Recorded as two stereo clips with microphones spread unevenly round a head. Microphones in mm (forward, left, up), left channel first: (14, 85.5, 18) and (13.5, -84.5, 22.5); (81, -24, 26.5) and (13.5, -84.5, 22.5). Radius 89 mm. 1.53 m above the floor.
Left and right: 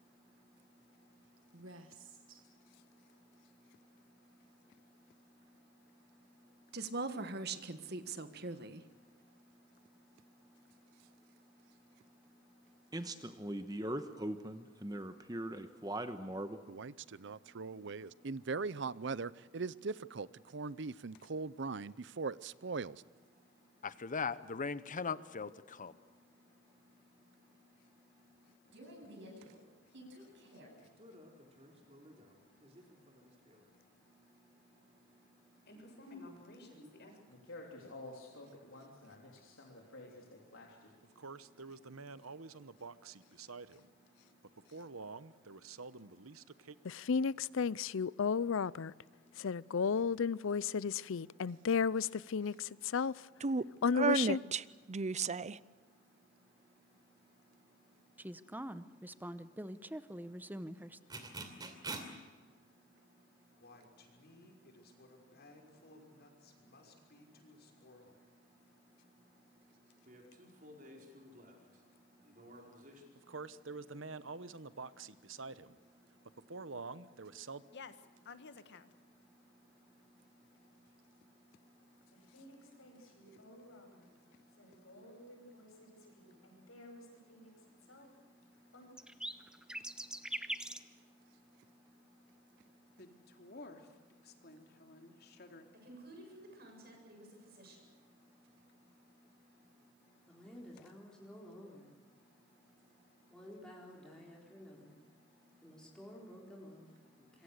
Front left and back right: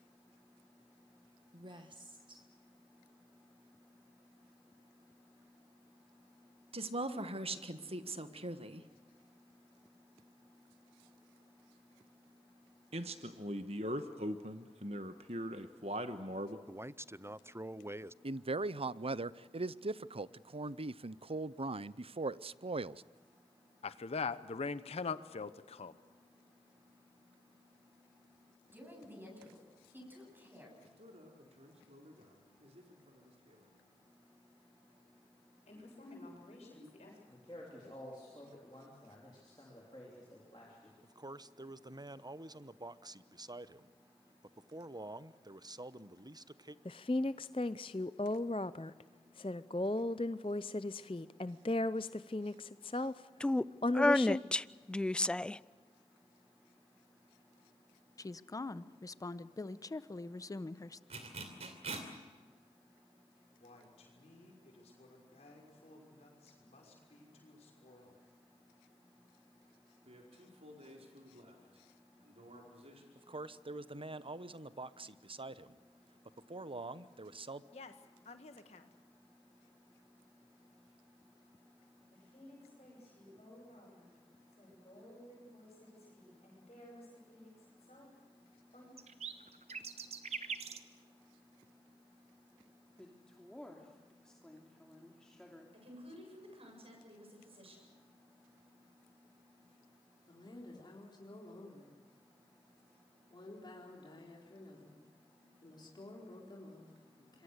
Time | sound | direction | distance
1.5 | a woman speaking | 105° right | 1.5 m
6.7 | a woman speaking | 125° right | 1.5 m
12.9 | a man speaking | 160° right | 1.0 m
16.7 | a man speaking | 75° right | 0.6 m
18.2 | a man speaking | 120° right | 0.6 m
23.8 | a man speaking | 45° left | 1.0 m
28.7 | a woman speaking | 70° right | 9 m
30.8 | a man speaking | 150° right | 3.5 m
35.7 | a woman speaking | 60° left | 7.5 m
37.3 | a man speaking | 105° left | 3 m
41.0 | a man speaking | 90° right | 0.9 m
46.9 | a woman speaking | 95° left | 0.5 m
53.4 | a woman speaking | 40° right | 0.6 m
58.2 | a woman speaking | 10° right | 1.0 m
61.1 | a zipper | 160° right | 2.5 m
63.6 | a woman speaking | 60° left | 6 m
70.0 | a man speaking | 135° right | 5 m
73.2 | a man speaking | 110° right | 1.0 m
77.7 | a woman speaking | 65° left | 1.5 m
82.1 | a woman speaking | 90° left | 9.5 m
89.0 | a bird | 175° right | 0.7 m
93.0 | a woman speaking | 125° left | 2.5 m
95.7 | a woman speaking | 130° right | 8.5 m
100.3 | a woman speaking | 5° left | 4 m